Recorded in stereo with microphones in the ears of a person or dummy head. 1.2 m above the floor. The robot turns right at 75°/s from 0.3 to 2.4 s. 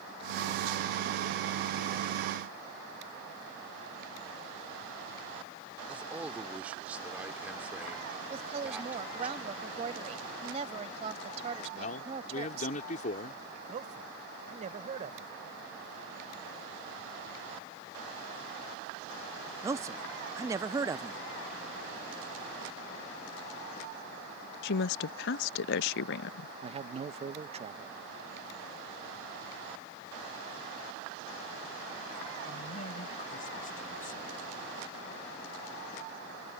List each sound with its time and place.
5.9 s a man speaking: 15° right (ahead or behind)
8.3 s a woman speaking: 40° right (ahead or behind)
11.8 s a man speaking: 40° left (ahead or behind)
13.7 s a man speaking: 35° right (ahead or behind)
19.6 s a man speaking: 15° right (ahead or behind)
24.6 s a woman speaking: 75° left (ahead or behind)
26.6 s a man speaking: 25° right (ahead or behind)
32.5 s a man speaking: 50° left (ahead or behind)